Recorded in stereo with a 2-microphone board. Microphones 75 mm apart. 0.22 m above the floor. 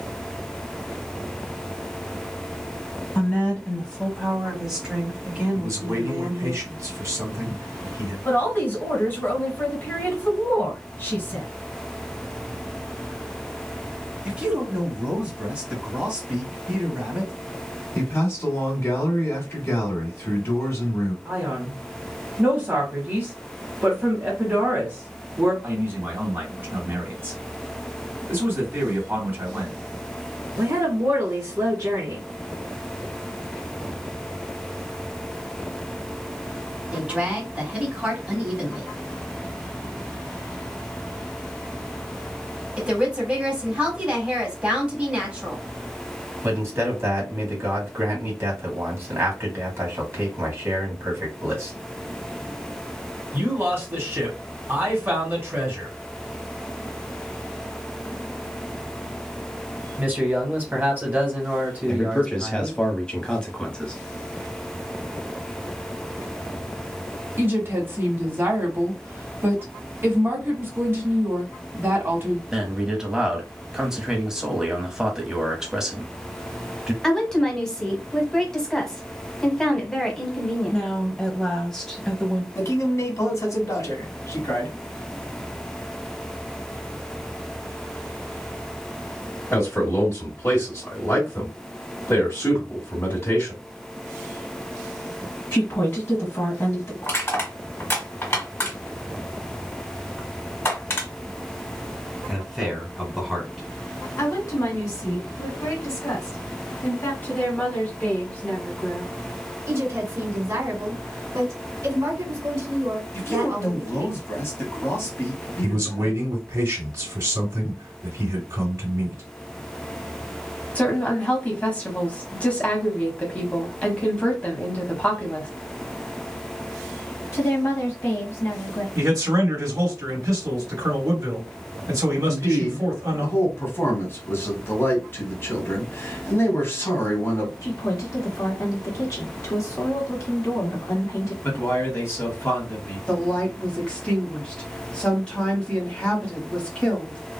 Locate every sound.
3.1 s a woman speaking: 25° left (ahead or behind), 1.7 m; by 6.5 s 40° right (ahead or behind), 1.9 m
5.5 s a man speaking: 40° right (ahead or behind), 1.4 m
8.2 s a woman speaking: 30° left (ahead or behind), 1.3 m
14.2 s a man speaking: 15° right (ahead or behind), 1.6 m
17.9 s a man speaking: 35° left (ahead or behind), 1.9 m
21.2 s a man speaking: 20° right (ahead or behind), 1.2 m
25.6 s a man speaking: 30° right (ahead or behind), 2 m
30.6 s a woman speaking: 40° right (ahead or behind), 1.8 m
36.9 s a woman speaking: 15° right (ahead or behind), 1.9 m
42.8 s a woman speaking: 15° right (ahead or behind), 1.6 m
46.4 s a man speaking: 35° right (ahead or behind), 1.8 m
53.3 s a man speaking: 30° right (ahead or behind), 1.9 m
60.0 s a man speaking: 25° right (ahead or behind), 1.3 m
61.9 s a man speaking: 15° left (ahead or behind), 0.9 m
67.4 s a woman speaking: 30° right (ahead or behind), 1.4 m
72.5 s a man speaking: 5° right (ahead or behind), 1.1 m
77.0 s a woman speaking: 10° left (ahead or behind), 1.2 m
80.7 s a woman speaking: 5° left (ahead or behind), 1.4 m
82.5 s a man speaking: 45° left (ahead or behind), 1.4 m
89.5 s a man speaking: 35° left (ahead or behind), 1.9 m
95.5 s a woman speaking: 30° left (ahead or behind), 1.4 m
97.0 s crushing: 35° left (ahead or behind), 1.9 m
102.3 s a man speaking: centre (ahead or behind), 1.2 m
104.2 s a woman speaking: 45° left (ahead or behind), 1.8 m
107.2 s a woman speaking: 25° left (ahead or behind), 1.3 m
109.7 s a woman speaking: 50° right (ahead or behind), 2.5 m
113.1 s a man speaking: 35° left (ahead or behind), 1.3 m
115.6 s a man speaking: 45° right (ahead or behind), 2.5 m
120.8 s a woman speaking: 20° left (ahead or behind), 1.0 m
127.3 s a woman speaking: 35° left (ahead or behind), 1.6 m
128.9 s a man speaking: 50° right (ahead or behind), 2 m
132.3 s a man speaking: 30° left (ahead or behind), 1.2 m
137.6 s a woman speaking: 45° left (ahead or behind), 1.5 m
141.4 s a man speaking: 35° left (ahead or behind), 1.5 m
143.1 s a woman speaking: 15° left (ahead or behind), 1.1 m